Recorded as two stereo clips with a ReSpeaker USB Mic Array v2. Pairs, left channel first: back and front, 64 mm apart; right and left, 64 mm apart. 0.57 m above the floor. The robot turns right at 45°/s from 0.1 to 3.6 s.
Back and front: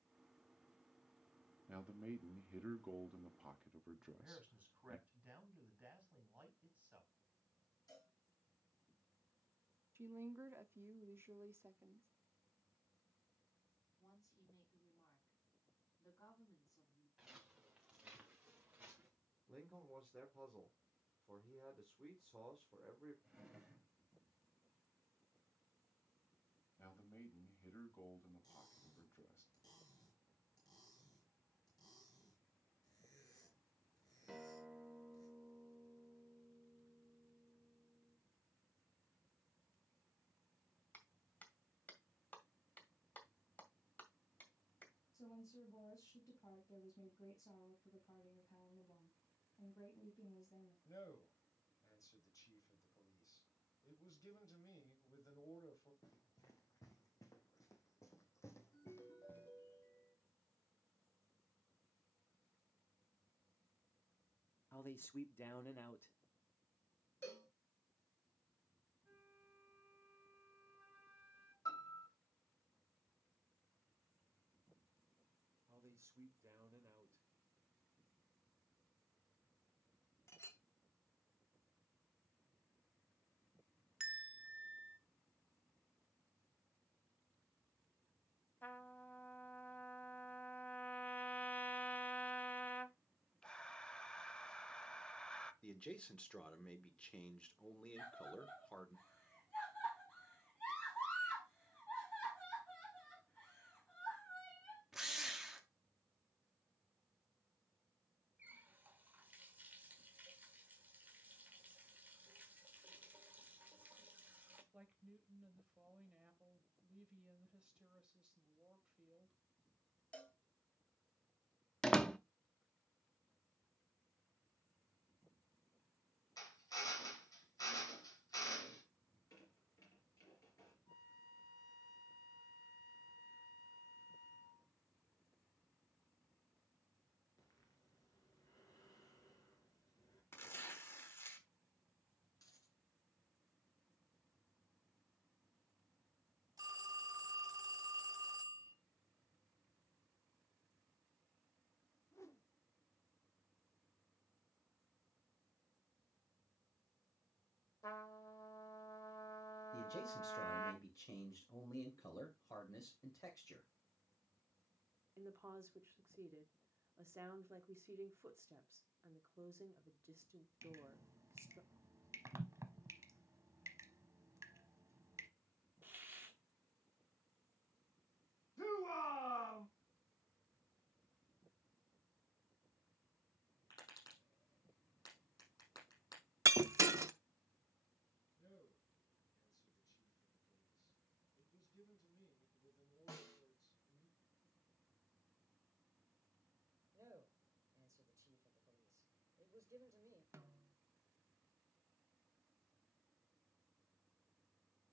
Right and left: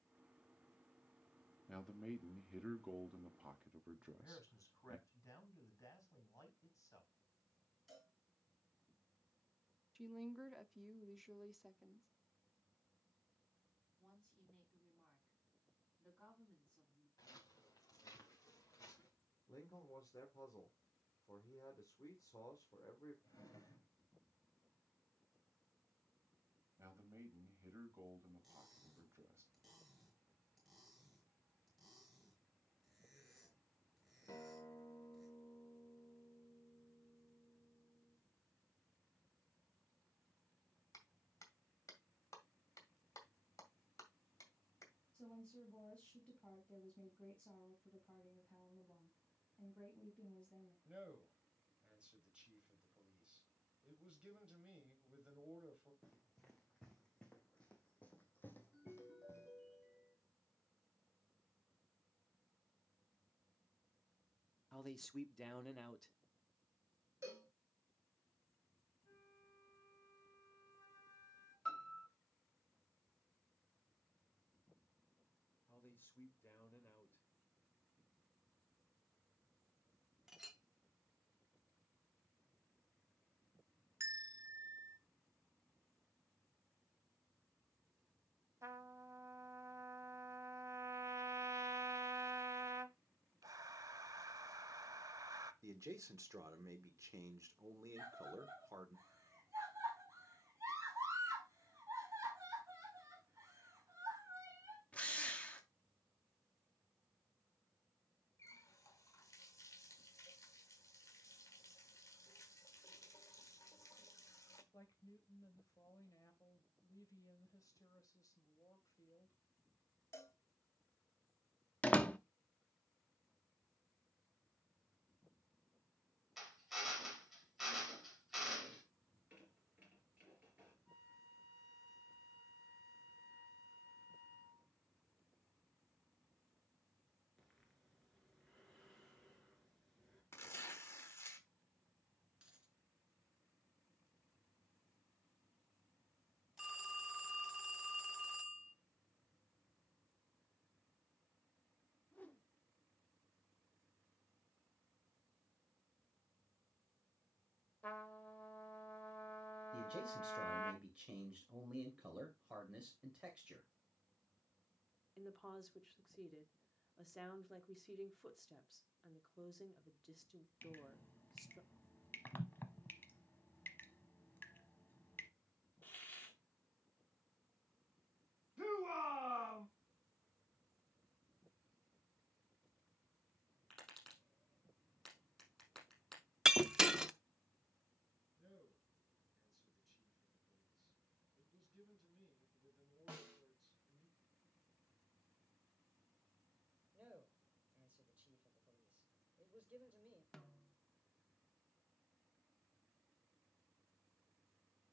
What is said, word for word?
Now the maiden hid her gold in the pocket of her dress. Harris was correct, down to the dazzling light itself. She lingered a few leisurely seconds. Once he made the remark, the governments of the... Lincoln was their puzzle, for he had a sweet sauce for every... Now the maiden hid her gold in the pocket of her dress. So when Sir Boros should depart, there was made great sorrow for the parting of Helon le Blanc, and great weeping was there. No, answered the chief of the police. It was given to me with an order for... How they sweep down and out. How they sweep down and out. The adjacent strata may be changed only in color, harden. Like Newton and the falling apple, Levy and the hysteresis in the warp field. The adjacent strata may be changed only in color, hardness, and texture. In the pause which succeeded, a sound like receding footsteps and the closing of a distant door struck. Given to me with an order for its new... No, answered the chief of the police. It was given to me.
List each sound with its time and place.
1.7 s a man speaking: 20° right, 0.8 m; by 5.0 s 65° left, 0.8 m
4.0 s a man speaking: 65° right, 4.5 m
7.9 s a cowbell: straight behind, 5.5 m
9.9 s a woman speaking: 5° left, 0.8 m
14.0 s a woman speaking: straight behind, 4 m
17.2 s footsteps: 80° right, 3.5 m; by 19.1 s 60° right, 3 m
19.5 s a man speaking: 85° right, 1.5 m
23.2 s a drawer: 80° right, 3.5 m
26.8 s a man speaking: 135° left, 2.5 m
28.4 s cutlery clinking: 175° left, 5.5 m
34.3 s a guitar: 80° right, 1.2 m
40.9 s a clap: 120° right, 2 m
45.1 s a woman speaking: 165° right, 4 m
50.9 s a man speaking: 165° left, 3 m
56.0 s running footsteps: 175° right, 2.5 m; by 59.5 s 120° right, 1.1 m
58.7 s a ringtone: 160° left, 5.5 m
64.7 s a man speaking: 170° right, 0.8 m
67.2 s a cowbell: 135° left, 3.5 m
69.0 s a flute: 70° right, 3.5 m
71.7 s a piano: 170° right, 2.5 m
75.7 s a man speaking: 35° right, 1.8 m
80.3 s a clink: 170° left, 0.9 m
84.0 s a bell: 70° left, 1.1 m
88.6 s a trumpet: 120° left, 0.7 m
93.4 s breathing: 105° left, 0.5 m
95.6 s a man speaking: 110° left, 1.3 m
98.0 s a scream: 125° left, 1.5 m
104.9 s a drill: 75° right, 1.1 m
108.4 s a running tap: 60° right, 1.1 m
114.7 s a woman speaking: 75° right, 2.5 m
120.1 s a cowbell: 115° right, 1.1 m
121.8 s a door slam: 115° right, 0.6 m
126.4 s a drill: 175° left, 3 m
129.1 s a squeak: 155° left, 4.5 m
130.9 s a flute: straight behind, 4.5 m
137.4 s breathing: 175° right, 3 m
140.3 s tearing paper: 135° right, 1.0 m
142.3 s a dropped coin: 165° left, 2.0 m
146.6 s a phone ringing: 5° left, 2 m
152.1 s a whoosh: 150° right, 0.6 m
157.8 s a trumpet: 155° right, 1.6 m
159.7 s a man speaking: 160° left, 2 m
165.2 s a woman speaking: straight ahead, 1.4 m
170.6 s dripping: 35° right, 0.8 m
175.8 s a hiss: 45° right, 1.2 m
178.6 s a shout: 160° left, 5 m
183.7 s tapping: 175° right, 5 m
186.4 s breaking glass: 15° left, 0.6 m
188.4 s a man speaking: 175° left, 5.5 m
193.1 s a snare drum: 155° left, 4 m
196.9 s a man speaking: 20° left, 2 m
200.3 s a snare drum: 10° right, 0.7 m